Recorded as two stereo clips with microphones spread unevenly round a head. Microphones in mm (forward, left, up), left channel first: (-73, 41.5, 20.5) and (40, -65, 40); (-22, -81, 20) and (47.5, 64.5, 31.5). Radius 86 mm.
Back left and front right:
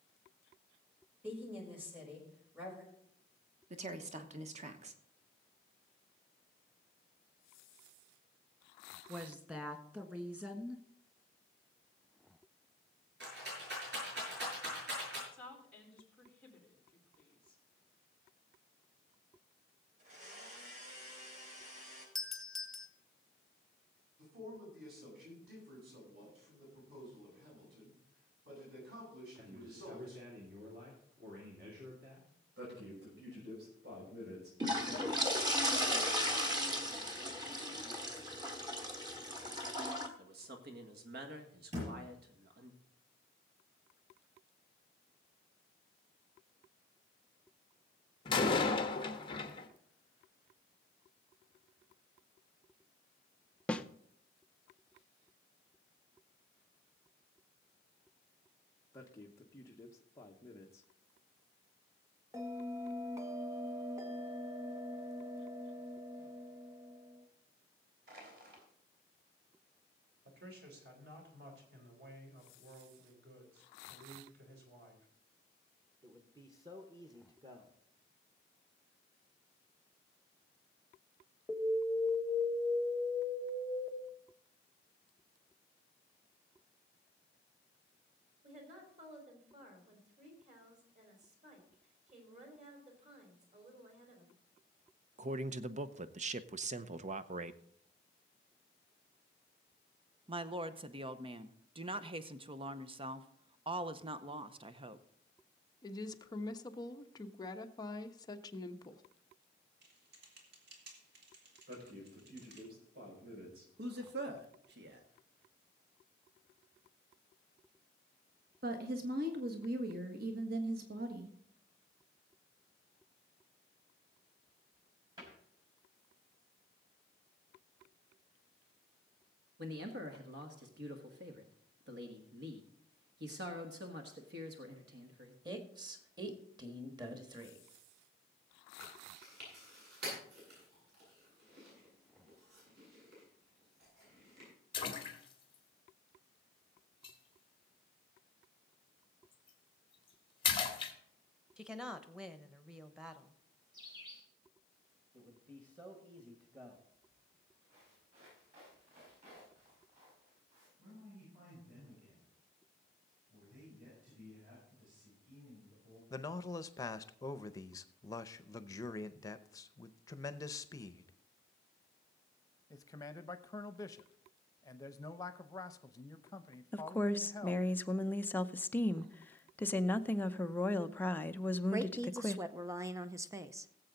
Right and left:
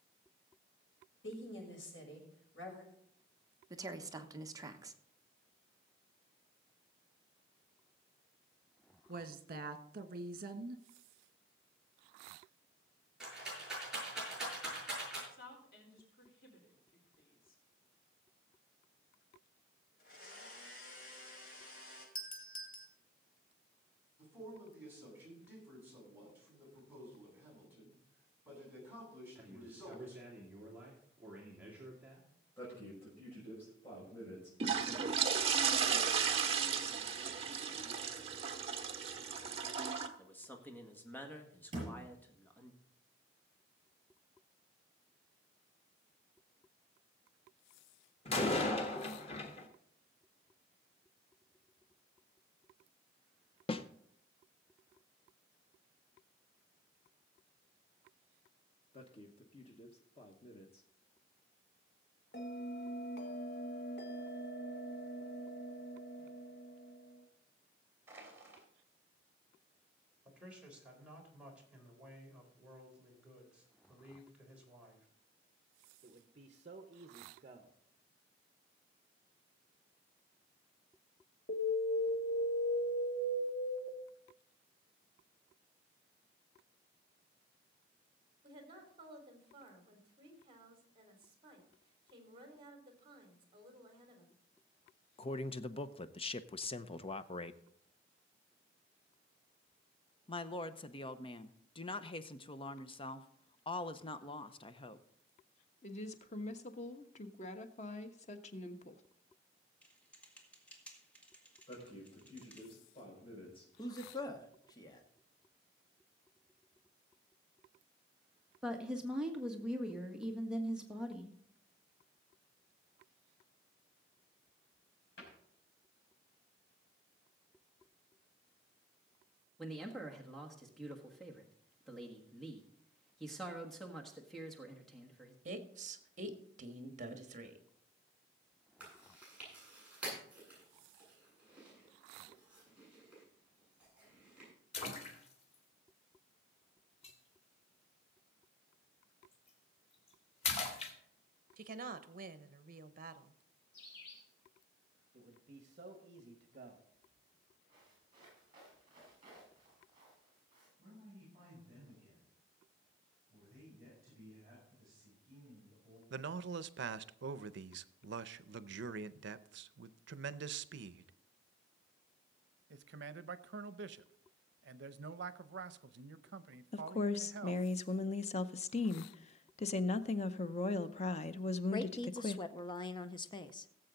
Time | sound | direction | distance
1.2 | a woman speaking | 120° right | 5 m
3.7 | a woman speaking | straight ahead | 1.2 m
9.1 | a woman speaking | 40° left | 1.4 m
13.2 | a rattle | 20° right | 8 m
15.3 | a woman speaking | 145° right | 4 m
20.0 | a blender | 85° right | 6 m
22.1 | a doorbell | 140° right | 1.8 m
24.2 | a man speaking | 15° right | 8.5 m
29.4 | a man speaking | 15° right | 3 m
32.6 | a man speaking | 40° right | 6 m
34.6 | a toilet flushing | 15° left | 1.1 m
40.2 | a man speaking | 40° right | 1.8 m
41.7 | a thud | 5° left | 7 m
48.2 | a door slam | 170° right | 1.4 m
53.7 | a snare drum | 150° right | 0.7 m
58.9 | a man speaking | 160° right | 1.1 m
62.3 | a bell | 115° right | 1.6 m
68.1 | crushing | 10° right | 3 m
70.2 | a man speaking | 20° right | 3.5 m
76.0 | a man speaking | 20° left | 1.1 m
81.5 | an alarm | 145° right | 1.6 m
88.4 | a woman speaking | 5° left | 3.5 m
95.2 | a man speaking | 75° right | 0.7 m
100.3 | a woman speaking | 90° right | 0.8 m
105.8 | a woman speaking | 160° right | 1.1 m
109.8 | typing on a keyboard | 35° right | 2.5 m
111.7 | a man speaking | 60° right | 6 m
113.8 | a man speaking | 50° right | 1.5 m
118.6 | a woman speaking | 20° right | 1.6 m
125.2 | a cupboard door | 105° right | 5.5 m
129.6 | a man speaking | 30° right | 1.4 m
135.4 | a woman speaking | 20° left | 1.4 m
138.8 | chewing | 15° right | 9 m
144.7 | a splash | 170° right | 1.9 m
151.6 | a woman speaking | 45° left | 0.9 m
153.7 | a bird | 105° right | 7.5 m
155.1 | a man speaking | 25° left | 1.4 m
156.9 | footsteps | 5° left | 9.5 m
160.8 | a man speaking | 5° right | 8.5 m
166.1 | a man speaking | 70° left | 0.6 m
172.7 | a man speaking | 70° left | 0.7 m
176.7 | a woman speaking | 150° right | 0.7 m
181.7 | a woman speaking | 110° right | 0.7 m